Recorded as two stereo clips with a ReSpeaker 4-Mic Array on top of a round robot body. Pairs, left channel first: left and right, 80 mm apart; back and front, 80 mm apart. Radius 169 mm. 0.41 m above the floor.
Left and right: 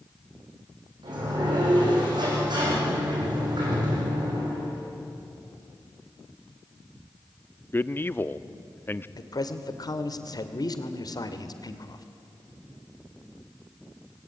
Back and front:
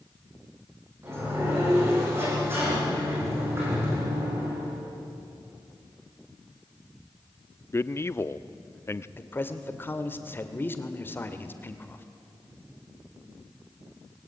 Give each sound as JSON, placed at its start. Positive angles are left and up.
{"t": 1.0, "sound": "a sliding door", "azimuth_deg": -60, "distance_m": 9.5}
{"t": 7.7, "sound": "a man speaking", "azimuth_deg": 140, "distance_m": 0.9}
{"t": 9.2, "sound": "a man speaking", "azimuth_deg": 120, "distance_m": 2.0}